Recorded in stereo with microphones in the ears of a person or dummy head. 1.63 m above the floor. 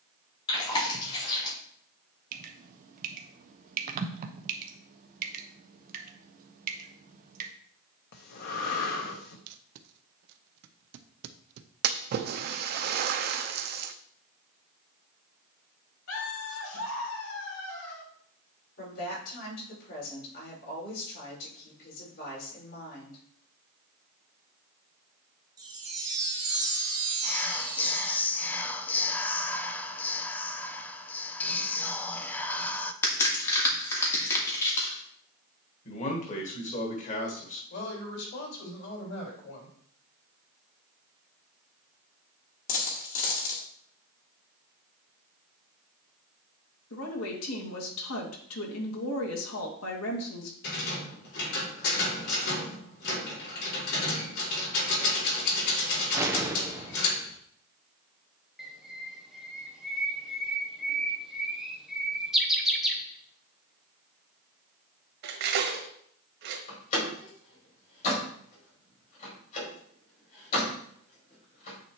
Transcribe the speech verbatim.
From that time to the present, I have always tried to keep his advice in mind. In one place, we saw the cast of... Well, your response was an automatic one. The runaway team was tugged to an inglorious halt by Remsen's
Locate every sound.
0.5 s chewing: 35° left (ahead or behind), 4 m
2.3 s dripping: 45° right (ahead or behind), 0.9 m
8.1 s breathing: 55° left (ahead or behind), 1.3 m
9.5 s tape being pulled: 65° right (ahead or behind), 0.6 m
11.8 s a splash: 55° right (ahead or behind), 0.6 m
16.1 s laughter: 80° left, 3 m
18.8 s a woman speaking: 60° left (ahead or behind), 5.5 m
25.6 s a chime: 20° right (ahead or behind), 3.5 m
27.2 s whispering: 15° left (ahead or behind), 0.6 m
33.0 s a crack: 20° left (ahead or behind), 2.5 m
35.9 s a man speaking: 35° left (ahead or behind), 1.6 m
37.7 s a woman speaking: 60° left (ahead or behind), 3.5 m
42.7 s a dropped coin: 45° left (ahead or behind), 1.9 m
46.9 s a woman speaking: 85° left, 2.5 m
50.6 s a rattle: 70° left (ahead or behind), 5 m
56.1 s an explosion: 10° right (ahead or behind), 0.9 m
58.6 s a bird: 5° left (ahead or behind), 1.5 m
65.2 s cutlery clinking: 65° right (ahead or behind), 1.5 m
66.7 s a door slam: 50° left (ahead or behind), 5 m